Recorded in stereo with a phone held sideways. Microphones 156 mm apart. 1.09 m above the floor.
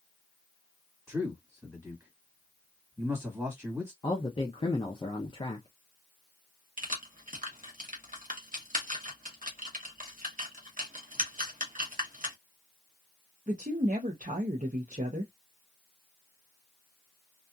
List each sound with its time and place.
1.1 s a man speaking: 15° right (ahead or behind), 1.7 m
4.0 s a man speaking: 30° left (ahead or behind), 0.5 m
6.8 s keys jangling: 60° right (ahead or behind), 0.9 m
13.5 s a woman speaking: 55° right (ahead or behind), 0.6 m